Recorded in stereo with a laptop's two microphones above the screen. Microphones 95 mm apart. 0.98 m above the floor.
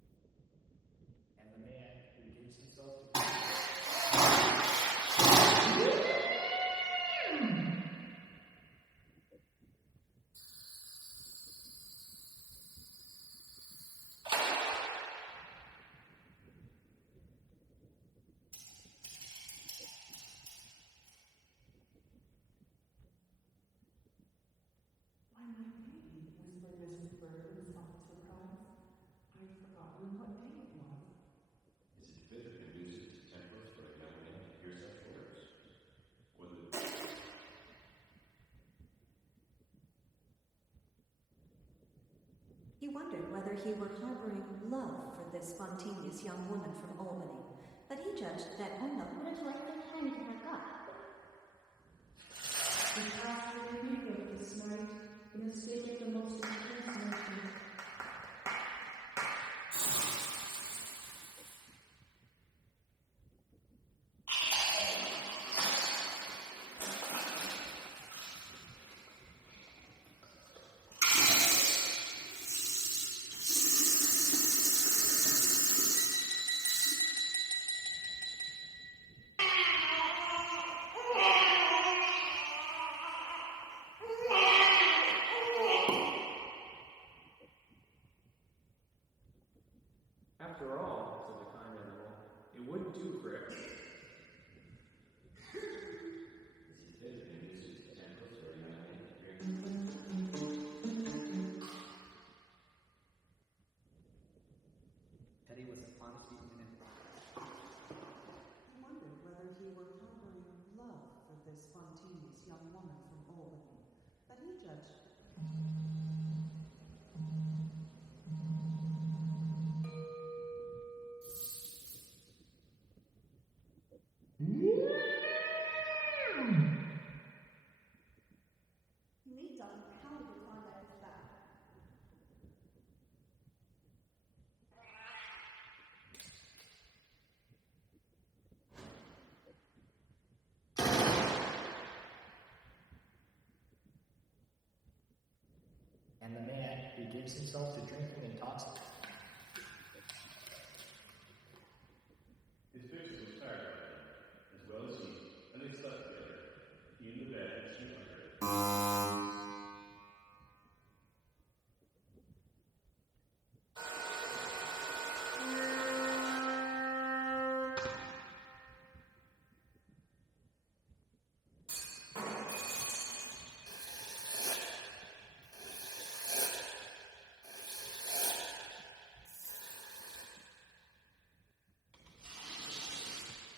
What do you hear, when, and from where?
1.4 s a man speaking: 15° right (ahead or behind), 1.5 m; by 3.0 s 35° right (ahead or behind), 2.5 m
3.1 s a drill: 70° right (ahead or behind), 2 m
5.6 s a scream: 10° left (ahead or behind), 1.3 m
10.3 s laughter: 25° right (ahead or behind), 2.5 m
14.2 s a splash: 65° right (ahead or behind), 1.2 m
18.5 s scissors: 80° right, 1.6 m
25.3 s a woman speaking: 45° left (ahead or behind), 1.7 m
31.9 s a man speaking: 55° right (ahead or behind), 1.4 m
36.7 s crushing: 30° right (ahead or behind), 0.5 m
42.8 s a woman speaking: 5° left (ahead or behind), 1.2 m
49.2 s a woman speaking: 45° left (ahead or behind), 0.6 m
50.9 s crumpling: 55° right (ahead or behind), 2 m
53.0 s a woman speaking: 40° left (ahead or behind), 1.5 m
56.4 s a clap: 30° right (ahead or behind), 0.7 m
59.7 s a hiss: 70° right (ahead or behind), 1.4 m
64.3 s chewing: 25° left (ahead or behind), 2.5 m
71.0 s a running tap: 30° right (ahead or behind), 1.1 m
75.9 s tapping: 50° right (ahead or behind), 1.0 m
79.4 s a baby crying: 30° left (ahead or behind), 0.8 m
85.9 s a pop: 60° right (ahead or behind), 0.8 m
90.4 s a man speaking: 15° left (ahead or behind), 1.2 m
93.5 s a gasp: 40° right (ahead or behind), 1.7 m
96.7 s a man speaking: 75° right (ahead or behind), 2.5 m
99.4 s a guitar: 25° left (ahead or behind), 2 m
101.6 s a snare drum: 55° right (ahead or behind), 2 m
105.5 s a man speaking: 15° right (ahead or behind), 1.1 m
106.8 s running footsteps: 45° right (ahead or behind), 2.5 m; by 108.4 s 40° right (ahead or behind), 1.5 m
108.7 s a woman speaking: 40° left (ahead or behind), 0.7 m
115.2 s a phone buzzing: 20° left (ahead or behind), 1.6 m
119.8 s a clink: 15° left (ahead or behind), 0.8 m
121.2 s a dropped coin: 15° left (ahead or behind), 2 m
124.4 s a scream: 35° left (ahead or behind), 0.8 m
129.2 s a woman speaking: 30° right (ahead or behind), 1.3 m
134.7 s a cat meowing: 20° left (ahead or behind), 1.3 m
136.1 s a camera shutter: 15° left (ahead or behind), 0.6 m
138.7 s a whoosh: 5° right (ahead or behind), 1.1 m
140.8 s a gunshot: 45° left (ahead or behind), 0.8 m
146.2 s a man speaking: 45° right (ahead or behind), 1.1 m
148.8 s chewing: 55° right (ahead or behind), 0.6 m
152.7 s a man speaking: 50° right (ahead or behind), 1.7 m
158.4 s a buzzer: 35° right (ahead or behind), 0.9 m
163.8 s a hair dryer: 60° right (ahead or behind), 2.5 m
165.4 s a flute: 60° right (ahead or behind), 2 m
167.8 s snoring: 55° left (ahead or behind), 0.9 m
171.7 s a clunk: 65° right (ahead or behind), 1.2 m
173.7 s writing: 45° left (ahead or behind), 0.6 m
179.2 s a dropped coin: 35° right (ahead or behind), 1.4 m
181.9 s tearing paper: 10° right (ahead or behind), 0.8 m